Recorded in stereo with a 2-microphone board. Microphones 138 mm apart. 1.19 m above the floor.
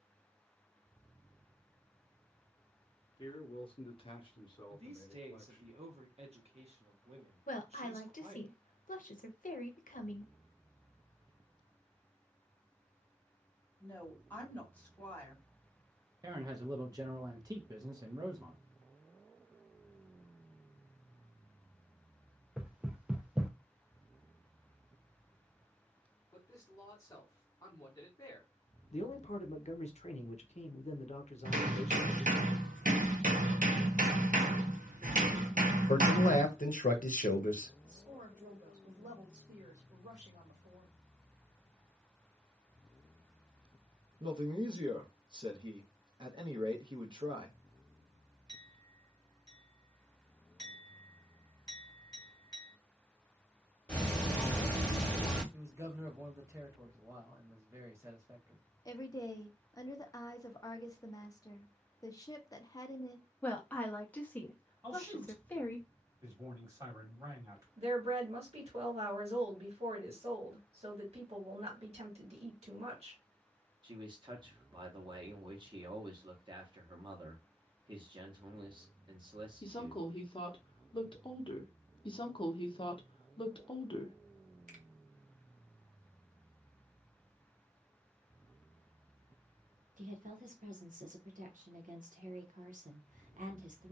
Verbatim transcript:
Here, Wilson detached himself and These made a tales of the over-education of women. Well, I She's like to quiet. see. Blushes are very becoming. No, I'm not Squire. Karen has a little general antique business in Rosemont. But this law itself, on what did it bear? The only part of Montgomery's training which came within the doctor's observation. Burton laughed and shrugged his shoulders. Score of drillboats with leveled spears were rushing on the fort. Nothing easier, said he. At any rate, he would try. He was governor of one of the territories a while and was very satisfactory. Every day, under the eyes of Argus the Master, the ship that had in it... Well, I like to see it. Oh, shoot. Are very... His warning siren rang out. Their bread must be twelve hours old before it is sold, so that people will not be tempted to eat too much. She was touched by the way in which he always looked after her mother, his gentleness and solicitude. His uncle, he thought, looked older. His uncle, he thought, looked older. He had felt his presence as a protection against Harry Carson and his three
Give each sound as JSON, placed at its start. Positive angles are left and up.
{"t": 3.2, "sound": "a man speaking", "side_deg": 35, "distance_m": 0.8}
{"t": 4.7, "sound": "a man speaking", "side_deg": -50, "distance_m": 1.0}
{"t": 7.5, "sound": "a woman speaking", "side_deg": 85, "distance_m": 0.7}
{"t": 13.8, "sound": "a woman speaking", "side_deg": 15, "distance_m": 1.4}
{"t": 16.2, "sound": "a man speaking", "side_deg": -30, "distance_m": 0.5}
{"t": 22.6, "sound": "knocking", "side_deg": -10, "distance_m": 0.5}
{"t": 26.3, "sound": "a man speaking", "side_deg": 25, "distance_m": 1.3}
{"t": 28.9, "sound": "a man speaking", "side_deg": 55, "distance_m": 0.6}
{"t": 31.4, "sound": "hammering", "side_deg": -80, "distance_m": 0.6}
{"t": 35.9, "sound": "a man speaking", "side_deg": 85, "distance_m": 0.7}
{"t": 37.8, "sound": "a woman speaking", "side_deg": -65, "distance_m": 1.0}
{"t": 44.2, "sound": "a man speaking", "side_deg": -35, "distance_m": 0.8}
{"t": 48.5, "sound": "a clink", "side_deg": 30, "distance_m": 1.0}
{"t": 53.9, "sound": "ticking", "side_deg": 10, "distance_m": 1.3}
{"t": 55.5, "sound": "a man speaking", "side_deg": -20, "distance_m": 0.8}
{"t": 58.9, "sound": "a woman speaking", "side_deg": 25, "distance_m": 0.6}
{"t": 63.4, "sound": "a woman speaking", "side_deg": 15, "distance_m": 0.6}
{"t": 64.8, "sound": "a man speaking", "side_deg": -25, "distance_m": 1.4}
{"t": 67.8, "sound": "a woman speaking", "side_deg": -50, "distance_m": 1.4}
{"t": 73.8, "sound": "a man speaking", "side_deg": -35, "distance_m": 0.9}
{"t": 79.6, "sound": "a woman speaking", "side_deg": 40, "distance_m": 0.7}
{"t": 82.0, "sound": "a woman speaking", "side_deg": 40, "distance_m": 0.6}
{"t": 84.7, "sound": "a finger snap", "side_deg": -80, "distance_m": 0.7}
{"t": 90.0, "sound": "a woman speaking", "side_deg": -75, "distance_m": 0.9}